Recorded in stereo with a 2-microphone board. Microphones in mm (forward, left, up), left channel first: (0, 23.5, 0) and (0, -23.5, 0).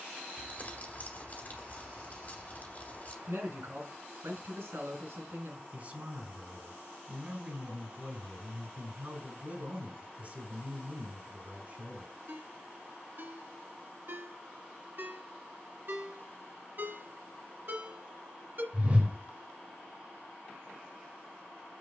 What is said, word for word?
Manager called. Went to the cellar for something and... He smiled a little, remembering that in boyhood he had been held a good omen to see the new meaning of the right shoulder.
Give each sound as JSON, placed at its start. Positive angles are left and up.
{"t": 0.4, "sound": "crumpling", "side_deg": 35, "distance_m": 2.0}
{"t": 3.2, "sound": "a man speaking", "side_deg": -75, "distance_m": 3.5}
{"t": 5.7, "sound": "a man speaking", "side_deg": -40, "distance_m": 1.8}
{"t": 12.3, "sound": "a ringtone", "side_deg": -55, "distance_m": 1.3}
{"t": 18.7, "sound": "a whoosh", "side_deg": -35, "distance_m": 3.0}